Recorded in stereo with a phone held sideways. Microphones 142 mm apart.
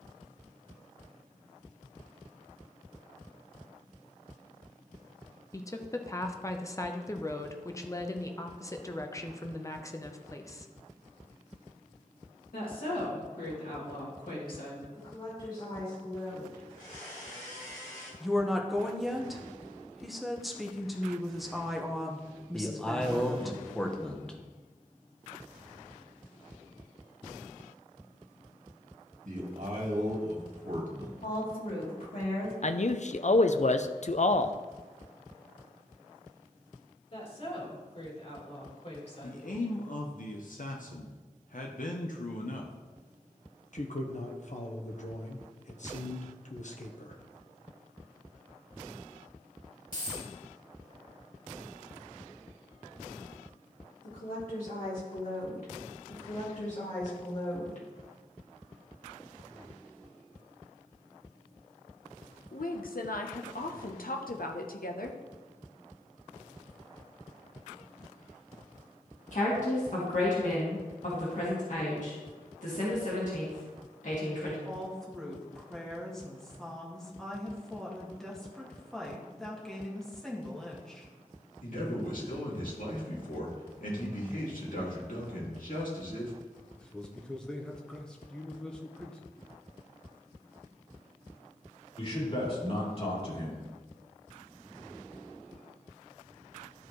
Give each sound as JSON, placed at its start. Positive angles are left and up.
{"t": 5.5, "sound": "a woman speaking", "side_deg": 20, "distance_m": 0.7}
{"t": 12.5, "sound": "a woman speaking", "side_deg": 85, "distance_m": 3.0}
{"t": 14.9, "sound": "a woman speaking", "side_deg": 35, "distance_m": 3.0}
{"t": 16.7, "sound": "a blender", "side_deg": 75, "distance_m": 3.0}
{"t": 18.2, "sound": "a woman speaking", "side_deg": 0, "distance_m": 1.0}
{"t": 22.5, "sound": "a man speaking", "side_deg": 5, "distance_m": 1.0}
{"t": 29.2, "sound": "a man speaking", "side_deg": -60, "distance_m": 1.8}
{"t": 31.2, "sound": "a woman speaking", "side_deg": 75, "distance_m": 3.0}
{"t": 32.6, "sound": "a man speaking", "side_deg": 55, "distance_m": 0.5}
{"t": 37.1, "sound": "a woman speaking", "side_deg": 50, "distance_m": 4.0}
{"t": 39.2, "sound": "a man speaking", "side_deg": 65, "distance_m": 0.8}
{"t": 43.7, "sound": "a man speaking", "side_deg": 60, "distance_m": 1.1}
{"t": 49.9, "sound": "a dropped coin", "side_deg": 70, "distance_m": 3.5}
{"t": 54.0, "sound": "a woman speaking", "side_deg": 85, "distance_m": 3.5}
{"t": 56.1, "sound": "a woman speaking", "side_deg": 55, "distance_m": 1.9}
{"t": 62.5, "sound": "a woman speaking", "side_deg": 85, "distance_m": 0.9}
{"t": 69.3, "sound": "a woman speaking", "side_deg": 60, "distance_m": 1.9}
{"t": 74.7, "sound": "a woman speaking", "side_deg": 5, "distance_m": 1.8}
{"t": 81.6, "sound": "a man speaking", "side_deg": 70, "distance_m": 2.5}
{"t": 86.8, "sound": "a man speaking", "side_deg": 5, "distance_m": 1.0}
{"t": 92.0, "sound": "a man speaking", "side_deg": 45, "distance_m": 3.5}